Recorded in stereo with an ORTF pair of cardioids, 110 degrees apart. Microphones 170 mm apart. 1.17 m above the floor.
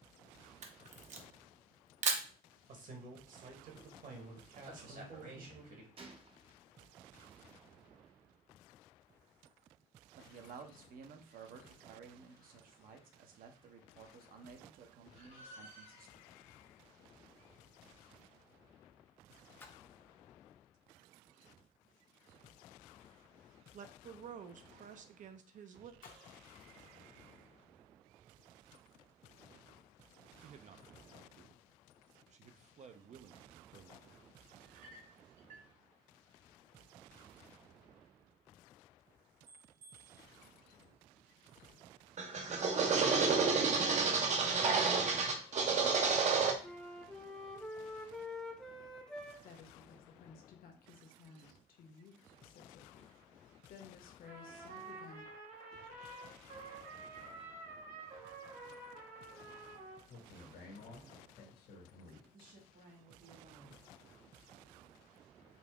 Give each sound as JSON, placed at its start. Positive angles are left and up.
{"t": 0.6, "sound": "a camera shutter", "azimuth_deg": -50, "distance_m": 0.8}
{"t": 2.7, "sound": "a man speaking", "azimuth_deg": -55, "distance_m": 1.5}
{"t": 4.6, "sound": "a man speaking", "azimuth_deg": -65, "distance_m": 2.0}
{"t": 6.0, "sound": "a gunshot", "azimuth_deg": -35, "distance_m": 0.8}
{"t": 10.2, "sound": "a man speaking", "azimuth_deg": -60, "distance_m": 0.9}
{"t": 15.1, "sound": "a squeak", "azimuth_deg": -60, "distance_m": 2.5}
{"t": 19.6, "sound": "a splash", "azimuth_deg": 15, "distance_m": 0.6}
{"t": 23.7, "sound": "a woman speaking", "azimuth_deg": -50, "distance_m": 0.6}
{"t": 26.0, "sound": "a splash", "azimuth_deg": 55, "distance_m": 1.0}
{"t": 30.4, "sound": "a man speaking", "azimuth_deg": -45, "distance_m": 0.6}
{"t": 34.6, "sound": "a clink", "azimuth_deg": -65, "distance_m": 2.5}
{"t": 39.5, "sound": "a bell", "azimuth_deg": -60, "distance_m": 2.0}
{"t": 42.2, "sound": "a drill", "azimuth_deg": -45, "distance_m": 0.8}
{"t": 46.6, "sound": "a flute", "azimuth_deg": 5, "distance_m": 0.8}
{"t": 49.4, "sound": "a woman speaking", "azimuth_deg": 60, "distance_m": 1.2}
{"t": 54.2, "sound": "a trumpet", "azimuth_deg": -70, "distance_m": 2.0}
{"t": 60.1, "sound": "a man speaking", "azimuth_deg": 65, "distance_m": 1.6}
{"t": 62.3, "sound": "a woman speaking", "azimuth_deg": -60, "distance_m": 2.0}